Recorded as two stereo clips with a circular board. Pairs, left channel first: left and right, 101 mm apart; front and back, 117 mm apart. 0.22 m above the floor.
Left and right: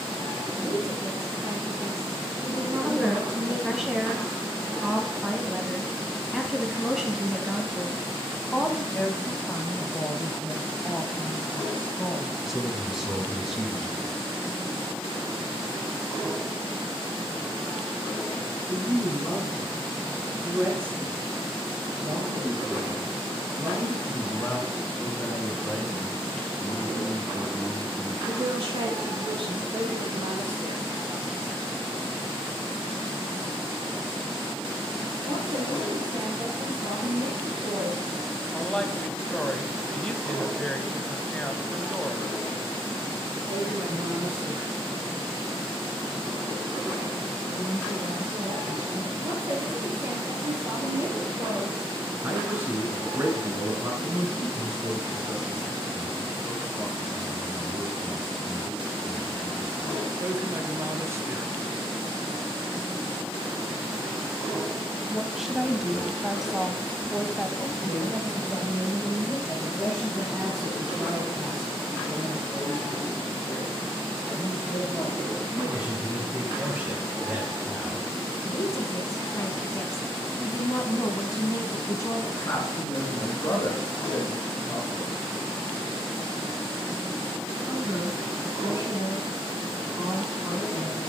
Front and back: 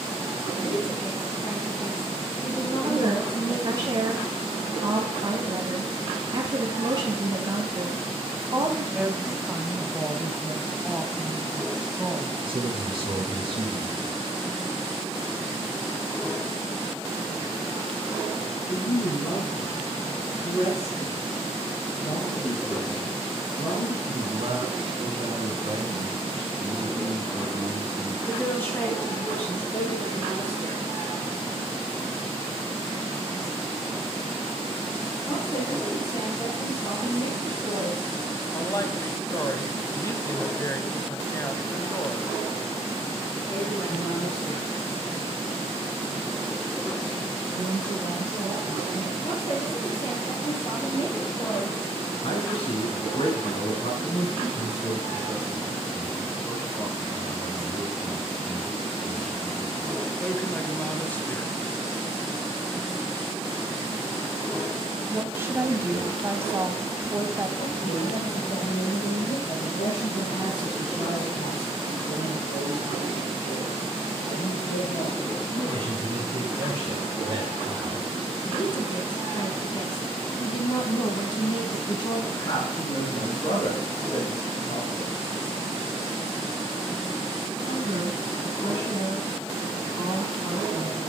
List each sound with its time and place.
0.6 s a woman speaking: 40° right, 3 m
2.8 s a woman speaking: 175° right, 1.2 m
8.9 s a woman speaking: 115° left, 1.6 m
12.4 s a man speaking: 175° right, 1.7 m
18.7 s a woman speaking: 25° right, 5.5 m
24.0 s a man speaking: 160° left, 2.0 m
28.2 s a woman speaking: 70° right, 2.5 m
29.7 s a man speaking: 30° right, 7.5 m
35.2 s a woman speaking: 45° right, 5.5 m
38.5 s a woman speaking: 20° left, 1.1 m
43.5 s a man speaking: 60° right, 5 m
47.5 s a woman speaking: 60° right, 4.5 m
49.2 s a woman speaking: 30° right, 5.5 m
52.2 s a man speaking: 25° right, 3 m
54.0 s a man speaking: 75° right, 4 m
60.2 s a man speaking: 60° right, 1.1 m
65.1 s a woman speaking: 175° right, 1.1 m
67.6 s a woman speaking: 15° left, 5.5 m
69.5 s a man speaking: straight ahead, 5.5 m
75.5 s a man speaking: 160° right, 1.9 m
78.5 s a woman speaking: 40° left, 1.8 m
82.3 s a woman speaking: 35° left, 2.5 m
87.7 s a woman speaking: 35° right, 8 m